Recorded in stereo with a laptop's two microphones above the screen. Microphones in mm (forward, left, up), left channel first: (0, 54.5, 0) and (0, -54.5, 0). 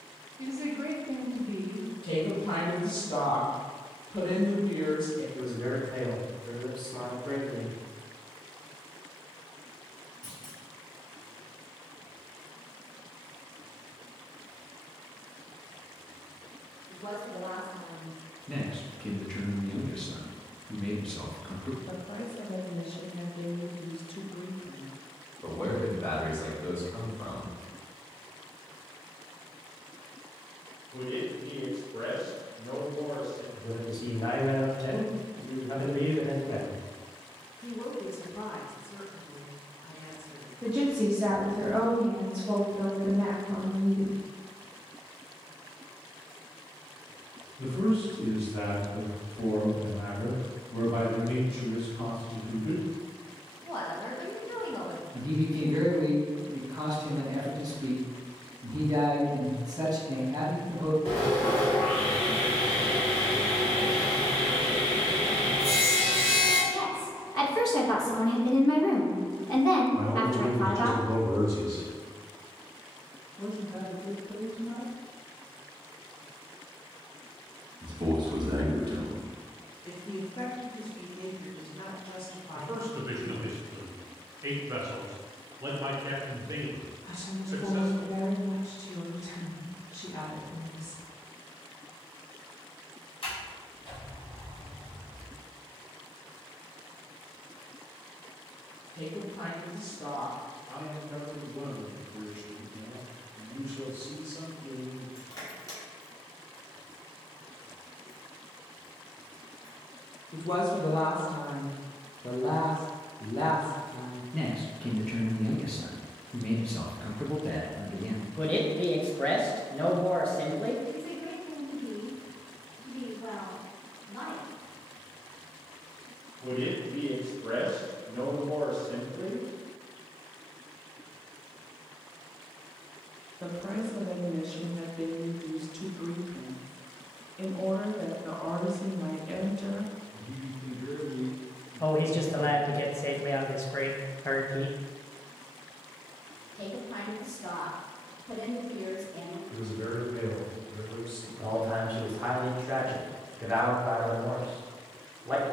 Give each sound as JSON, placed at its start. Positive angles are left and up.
{"t": 0.4, "sound": "a woman speaking", "side_deg": -30, "distance_m": 0.6}
{"t": 2.0, "sound": "a woman speaking", "side_deg": 50, "distance_m": 1.3}
{"t": 5.3, "sound": "a man speaking", "side_deg": 45, "distance_m": 1.7}
{"t": 10.2, "sound": "a clunk", "side_deg": 40, "distance_m": 0.9}
{"t": 16.9, "sound": "a woman speaking", "side_deg": 65, "distance_m": 1.4}
{"t": 18.5, "sound": "a man speaking", "side_deg": 5, "distance_m": 0.7}
{"t": 21.9, "sound": "a woman speaking", "side_deg": 65, "distance_m": 0.6}
{"t": 25.4, "sound": "a man speaking", "side_deg": 20, "distance_m": 1.3}
{"t": 30.9, "sound": "a man speaking", "side_deg": 35, "distance_m": 0.9}
{"t": 33.5, "sound": "a man speaking", "side_deg": 40, "distance_m": 0.7}
{"t": 37.6, "sound": "a woman speaking", "side_deg": 25, "distance_m": 0.6}
{"t": 40.6, "sound": "a woman speaking", "side_deg": -15, "distance_m": 0.6}
{"t": 47.6, "sound": "a man speaking", "side_deg": 65, "distance_m": 1.9}
{"t": 53.6, "sound": "a woman speaking", "side_deg": 40, "distance_m": 1.1}
{"t": 55.1, "sound": "a man speaking", "side_deg": -40, "distance_m": 1.1}
{"t": 61.0, "sound": "sawing", "side_deg": 70, "distance_m": 1.8}
{"t": 66.7, "sound": "a woman speaking", "side_deg": 35, "distance_m": 0.8}
{"t": 69.9, "sound": "a man speaking", "side_deg": -30, "distance_m": 1.1}
{"t": 73.4, "sound": "a woman speaking", "side_deg": -10, "distance_m": 1.7}
{"t": 77.8, "sound": "a man speaking", "side_deg": -45, "distance_m": 1.0}
{"t": 79.8, "sound": "a woman speaking", "side_deg": 60, "distance_m": 1.4}
{"t": 82.5, "sound": "a man speaking", "side_deg": -30, "distance_m": 0.7}
{"t": 87.0, "sound": "a woman speaking", "side_deg": 30, "distance_m": 0.9}
{"t": 93.2, "sound": "a sliding door", "side_deg": 60, "distance_m": 0.9}
{"t": 98.9, "sound": "a woman speaking", "side_deg": 30, "distance_m": 1.0}
{"t": 100.7, "sound": "a man speaking", "side_deg": -25, "distance_m": 1.1}
{"t": 105.2, "sound": "crushing", "side_deg": 35, "distance_m": 1.5}
{"t": 110.3, "sound": "a woman speaking", "side_deg": 50, "distance_m": 0.6}
{"t": 114.3, "sound": "a man speaking", "side_deg": 10, "distance_m": 0.5}
{"t": 118.4, "sound": "a man speaking", "side_deg": 15, "distance_m": 0.6}
{"t": 120.9, "sound": "a woman speaking", "side_deg": 35, "distance_m": 1.7}
{"t": 126.4, "sound": "a man speaking", "side_deg": 10, "distance_m": 1.6}
{"t": 133.4, "sound": "a woman speaking", "side_deg": -5, "distance_m": 0.9}
{"t": 140.1, "sound": "a man speaking", "side_deg": 30, "distance_m": 1.9}
{"t": 141.8, "sound": "a man speaking", "side_deg": 25, "distance_m": 0.6}
{"t": 146.6, "sound": "a woman speaking", "side_deg": 35, "distance_m": 1.2}
{"t": 149.5, "sound": "a man speaking", "side_deg": 50, "distance_m": 1.3}
{"t": 151.4, "sound": "a man speaking", "side_deg": -15, "distance_m": 0.8}